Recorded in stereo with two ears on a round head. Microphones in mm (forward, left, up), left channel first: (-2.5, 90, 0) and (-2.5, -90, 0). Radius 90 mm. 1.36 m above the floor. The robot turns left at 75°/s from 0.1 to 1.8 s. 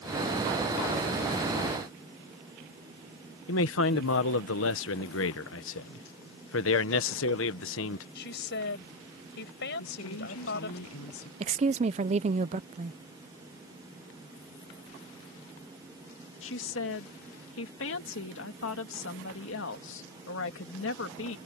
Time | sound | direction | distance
3.5 | a man speaking | 70° left (ahead or behind) | ?
8.2 | a woman speaking | 60° left (ahead or behind) | ?
9.8 | a woman speaking | 80° left | ?
11.4 | a woman speaking | 35° right (ahead or behind) | ?
16.4 | a woman speaking | 65° left (ahead or behind) | ?